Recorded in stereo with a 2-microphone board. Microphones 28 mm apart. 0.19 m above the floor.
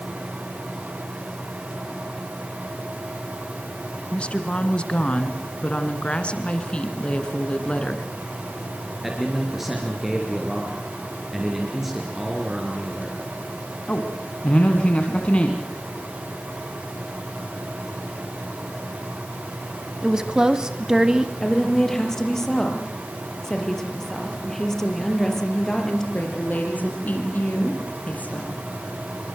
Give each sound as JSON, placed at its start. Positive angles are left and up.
{"t": 4.1, "sound": "a woman speaking", "side_deg": 40, "distance_m": 2.5}
{"t": 9.0, "sound": "a man speaking", "side_deg": -10, "distance_m": 4.0}
{"t": 13.9, "sound": "a man speaking", "side_deg": 45, "distance_m": 2.5}
{"t": 20.0, "sound": "a woman speaking", "side_deg": -20, "distance_m": 1.1}
{"t": 21.4, "sound": "a woman speaking", "side_deg": 15, "distance_m": 5.0}
{"t": 26.1, "sound": "a woman speaking", "side_deg": 60, "distance_m": 5.5}